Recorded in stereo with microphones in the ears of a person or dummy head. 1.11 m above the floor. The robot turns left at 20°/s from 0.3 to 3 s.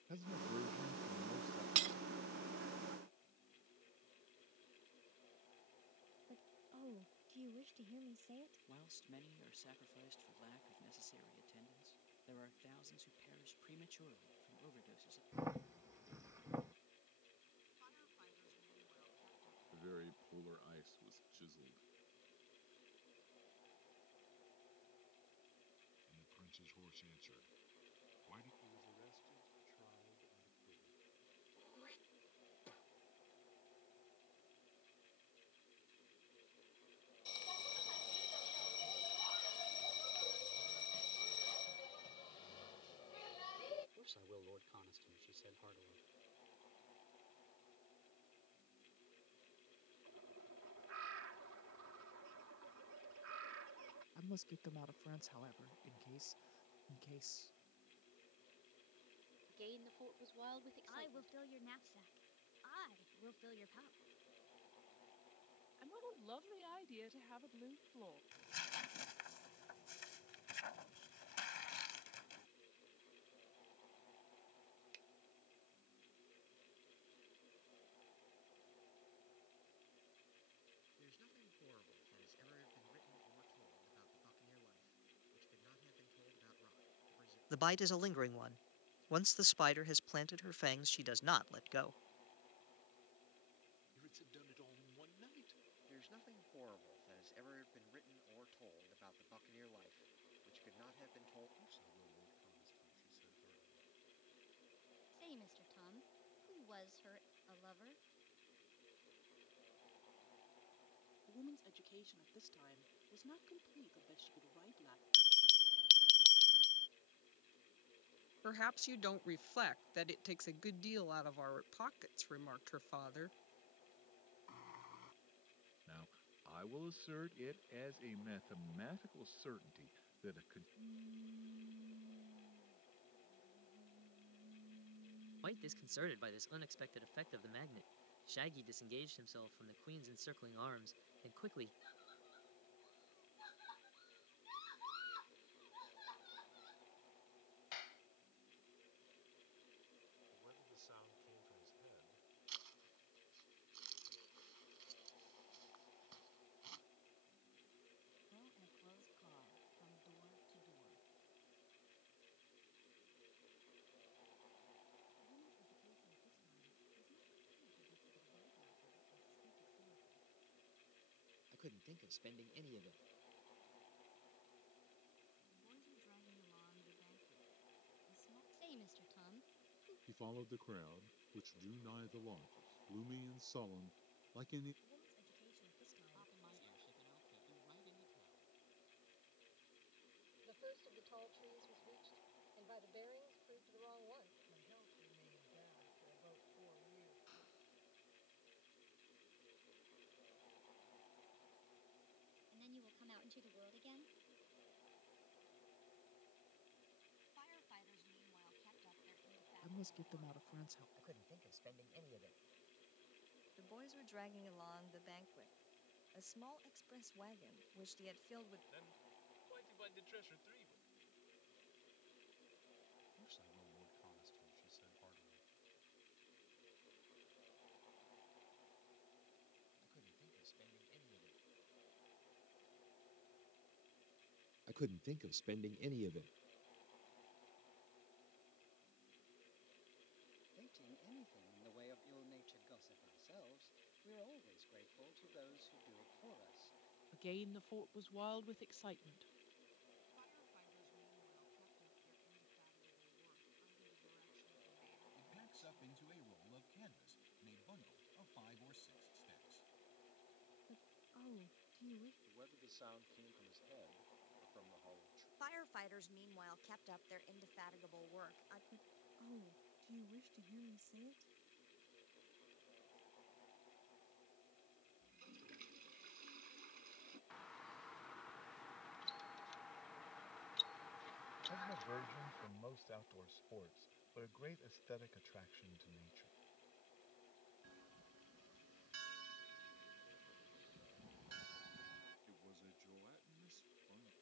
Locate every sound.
0.1 s a man speaking: 35° right (ahead or behind); by 1.6 s 15° right (ahead or behind)
1.8 s breaking glass: 30° right (ahead or behind)
6.3 s a woman speaking: 30° right (ahead or behind)
8.7 s a man speaking: 40° left (ahead or behind)
15.3 s a crack: 15° right (ahead or behind)
17.8 s a woman speaking: 70° left (ahead or behind)
19.7 s a man speaking: 65° right (ahead or behind)
26.1 s a man speaking: centre (ahead or behind)
28.6 s a man speaking: 55° left (ahead or behind)
31.6 s throat clearing: 10° left (ahead or behind)
37.2 s a bell: 25° left (ahead or behind)
44.0 s a man speaking: 30° right (ahead or behind)
50.0 s a bird: 65° right (ahead or behind)
54.1 s a woman speaking: 85° left
59.5 s a woman speaking: 45° right (ahead or behind)
60.9 s a woman speaking: 55° left (ahead or behind)
65.8 s a woman speaking: centre (ahead or behind)
68.3 s tearing paper: 50° left (ahead or behind)
74.9 s a finger snap: 50° right (ahead or behind)
81.0 s a man speaking: 70° left (ahead or behind)
87.5 s a man speaking: 70° left (ahead or behind)
94.0 s a man speaking: 40° left (ahead or behind)
95.9 s a man speaking: 5° right (ahead or behind)
101.6 s a man speaking: 60° left (ahead or behind)
105.1 s a woman speaking: 5° left (ahead or behind)
111.3 s a woman speaking: 20° left (ahead or behind)
115.1 s a bell: 60° left (ahead or behind)
118.4 s a woman speaking: 70° left (ahead or behind)
124.5 s a sliding door: 50° left (ahead or behind)
125.9 s a man speaking: 5° right (ahead or behind)
130.8 s a pop: 40° right (ahead or behind)
135.4 s a man speaking: 70° right (ahead or behind)
141.8 s a scream: 25° left (ahead or behind)
147.7 s a clap: 50° left (ahead or behind)
150.3 s a man speaking: 85° right
152.5 s a zipper: 80° right
158.3 s a woman speaking: 30° left (ahead or behind)
165.2 s a woman speaking: 75° left (ahead or behind)
171.5 s a man speaking: 35° right (ahead or behind)
175.5 s a woman speaking: 30° left (ahead or behind)
178.5 s a woman speaking: 35° left (ahead or behind)
180.1 s a man speaking: 20° right (ahead or behind)
184.8 s a woman speaking: 50° left (ahead or behind)
186.1 s a man speaking: 30° right (ahead or behind)
190.4 s a woman speaking: 30° right (ahead or behind)
194.5 s a woman speaking: 45° right (ahead or behind)
197.3 s a gunshot: 75° left (ahead or behind)
202.5 s a woman speaking: 35° right (ahead or behind)
207.4 s a woman speaking: 35° left (ahead or behind)
209.6 s a woman speaking: 60° left (ahead or behind)
211.0 s a man speaking: 10° right (ahead or behind)
213.6 s a woman speaking: centre (ahead or behind)
218.7 s a man speaking: 55° left (ahead or behind)
223.2 s a man speaking: 25° left (ahead or behind)
229.8 s a man speaking: 45° left (ahead or behind)
234.7 s a man speaking: 35° right (ahead or behind)
240.6 s a man speaking: 20° left (ahead or behind)
247.1 s a woman speaking: 30° left (ahead or behind)
250.2 s a woman speaking: 45° right (ahead or behind)
255.2 s a man speaking: 35° left (ahead or behind)
260.7 s a woman speaking: 65° left (ahead or behind)
262.3 s a man speaking: 25° right (ahead or behind)
265.4 s a woman speaking: 50° left (ahead or behind)
268.7 s a woman speaking: 50° right (ahead or behind)
275.0 s a toilet flushing: 50° right (ahead or behind)
277.3 s a doorbell: 5° left (ahead or behind)
281.5 s a man speaking: 15° left (ahead or behind)
287.6 s a bell: 75° right (ahead or behind)
292.3 s a man speaking: 55° right (ahead or behind)